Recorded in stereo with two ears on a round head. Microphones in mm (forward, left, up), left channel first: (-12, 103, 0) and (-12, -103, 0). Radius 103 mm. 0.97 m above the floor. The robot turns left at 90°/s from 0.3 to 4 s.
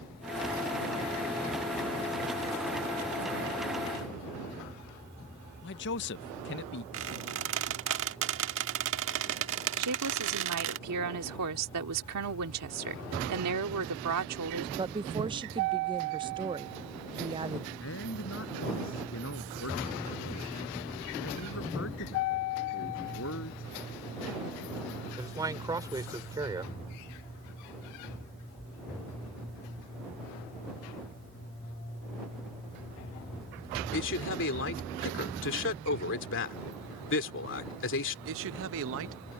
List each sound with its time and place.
5.6 s a man speaking: 50° left (ahead or behind)
6.9 s a squeak: 60° right (ahead or behind)
9.8 s a woman speaking: 80° right
14.8 s a woman speaking: 20° right (ahead or behind)
17.8 s a man speaking: 60° left (ahead or behind)
25.2 s a man speaking: 15° right (ahead or behind)
33.9 s a man speaking: 60° left (ahead or behind)
38.2 s a man speaking: 60° right (ahead or behind)